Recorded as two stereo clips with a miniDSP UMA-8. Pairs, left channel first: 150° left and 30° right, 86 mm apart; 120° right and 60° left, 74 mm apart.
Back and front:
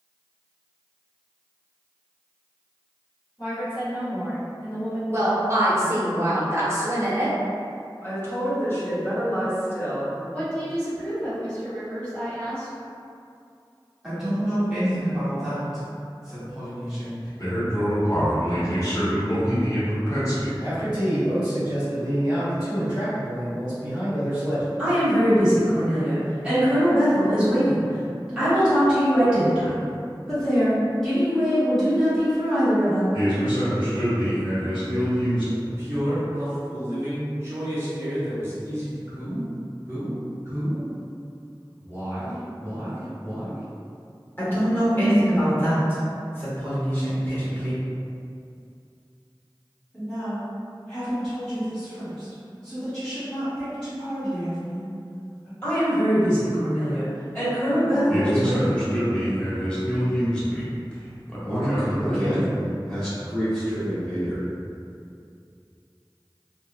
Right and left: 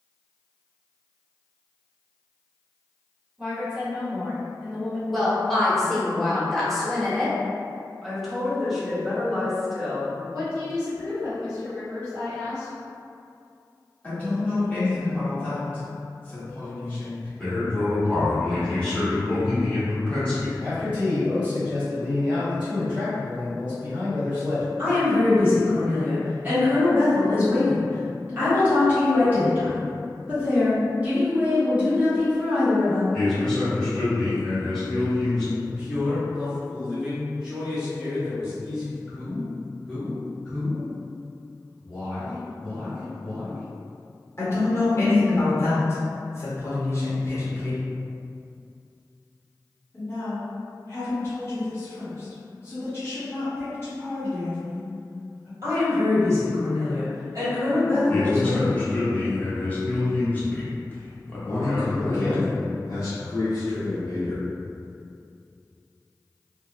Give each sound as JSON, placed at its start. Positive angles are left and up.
{"t": 3.4, "sound": "a woman speaking", "azimuth_deg": 145, "distance_m": 1.9}
{"t": 5.1, "sound": "a woman speaking", "azimuth_deg": -35, "distance_m": 0.8}
{"t": 8.0, "sound": "a woman speaking", "azimuth_deg": 150, "distance_m": 0.8}
{"t": 10.3, "sound": "a woman speaking", "azimuth_deg": 85, "distance_m": 1.3}
{"t": 14.0, "sound": "a man speaking", "azimuth_deg": -100, "distance_m": 1.4}
{"t": 17.4, "sound": "a man speaking", "azimuth_deg": 175, "distance_m": 1.2}
{"t": 20.6, "sound": "a man speaking", "azimuth_deg": 135, "distance_m": 1.8}
{"t": 24.8, "sound": "a woman speaking", "azimuth_deg": 35, "distance_m": 1.2}
{"t": 30.3, "sound": "a woman speaking", "azimuth_deg": 65, "distance_m": 1.1}
{"t": 33.1, "sound": "a man speaking", "azimuth_deg": 160, "distance_m": 1.9}
{"t": 35.6, "sound": "a man speaking", "azimuth_deg": -10, "distance_m": 1.0}
{"t": 39.1, "sound": "a man speaking", "azimuth_deg": -50, "distance_m": 1.2}
{"t": 44.4, "sound": "a man speaking", "azimuth_deg": -155, "distance_m": 1.1}
{"t": 49.9, "sound": "a woman speaking", "azimuth_deg": -135, "distance_m": 1.4}
{"t": 55.6, "sound": "a woman speaking", "azimuth_deg": 90, "distance_m": 1.7}
{"t": 58.1, "sound": "a man speaking", "azimuth_deg": -145, "distance_m": 0.7}
{"t": 61.5, "sound": "a man speaking", "azimuth_deg": -130, "distance_m": 1.2}